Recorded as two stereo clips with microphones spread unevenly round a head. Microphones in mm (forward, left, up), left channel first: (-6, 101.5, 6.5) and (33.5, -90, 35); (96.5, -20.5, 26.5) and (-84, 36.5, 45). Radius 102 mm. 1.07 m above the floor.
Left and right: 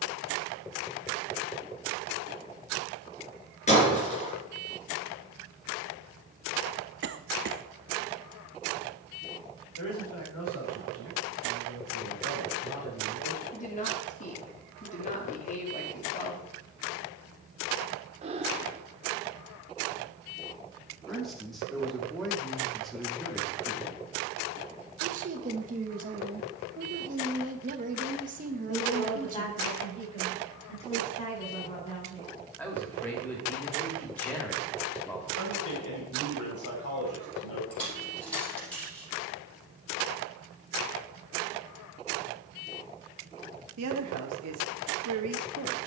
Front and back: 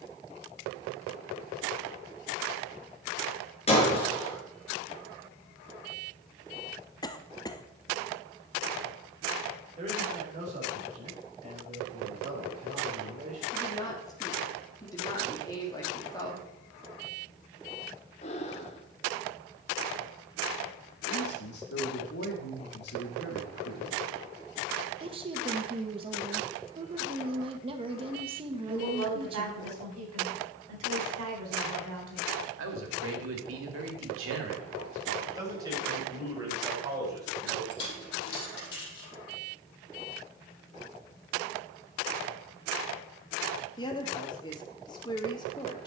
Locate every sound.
3.7 s breaking glass: 45° left, 4 m
7.0 s a cough: 75° right, 0.9 m
9.8 s a man speaking: 110° left, 4 m
13.5 s a woman speaking: 50° left, 3 m
18.2 s breathing: 65° right, 0.8 m
21.1 s a man speaking: 15° left, 2.5 m
25.0 s a woman speaking: 130° right, 1.2 m
28.6 s a woman speaking: 165° left, 4 m
32.6 s a man speaking: 175° right, 2.5 m
35.4 s a man speaking: 90° left, 5 m
37.7 s a dropped coin: 15° left, 4.5 m
43.8 s a woman speaking: 85° right, 1.2 m